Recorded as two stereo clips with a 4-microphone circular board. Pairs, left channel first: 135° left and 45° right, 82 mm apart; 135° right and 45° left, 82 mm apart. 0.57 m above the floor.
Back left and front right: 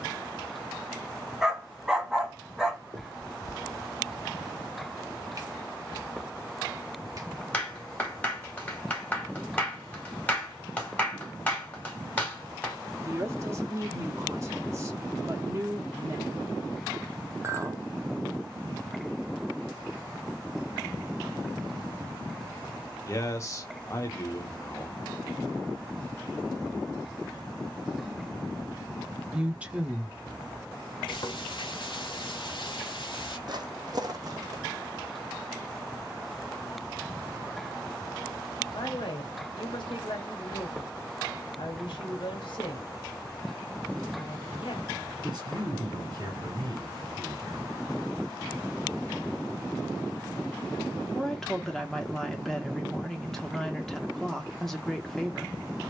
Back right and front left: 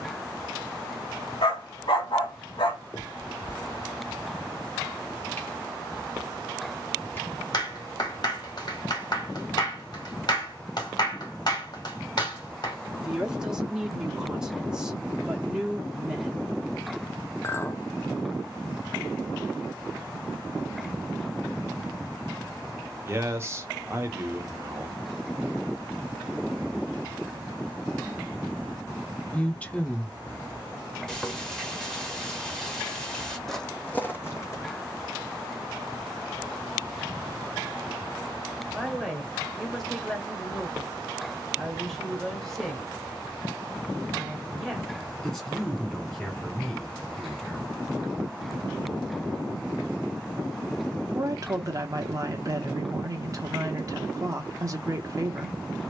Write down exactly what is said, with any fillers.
The Earth doesn't need new continents, but new men. Yes, I do now. You too. By the way, you must take lessons in vocal. I wish you would learn to sing. Yeah. It's you who don't care for me, he returned. Were I told that I might lie in bed every morning until nine or ten o'clock as a great favor,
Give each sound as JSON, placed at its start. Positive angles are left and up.
{"t": 1.4, "sound": "a dog barking", "azimuth_deg": -130, "distance_m": 1.3}
{"t": 2.9, "sound": "a finger snap", "azimuth_deg": -75, "distance_m": 1.2}
{"t": 7.5, "sound": "a clap", "azimuth_deg": -155, "distance_m": 1.9}
{"t": 13.0, "sound": "a woman speaking", "azimuth_deg": -30, "distance_m": 1.4}
{"t": 17.4, "sound": "a clink", "azimuth_deg": -90, "distance_m": 0.5}
{"t": 23.1, "sound": "a man speaking", "azimuth_deg": 95, "distance_m": 1.0}
{"t": 29.3, "sound": "a woman speaking", "azimuth_deg": -95, "distance_m": 0.6}
{"t": 31.1, "sound": "frying", "azimuth_deg": 140, "distance_m": 1.4}
{"t": 33.5, "sound": "footsteps", "azimuth_deg": -50, "distance_m": 1.0}
{"t": 38.7, "sound": "a woman speaking", "azimuth_deg": 140, "distance_m": 1.8}
{"t": 45.2, "sound": "a man speaking", "azimuth_deg": -55, "distance_m": 2.0}
{"t": 51.1, "sound": "a woman speaking", "azimuth_deg": 50, "distance_m": 0.8}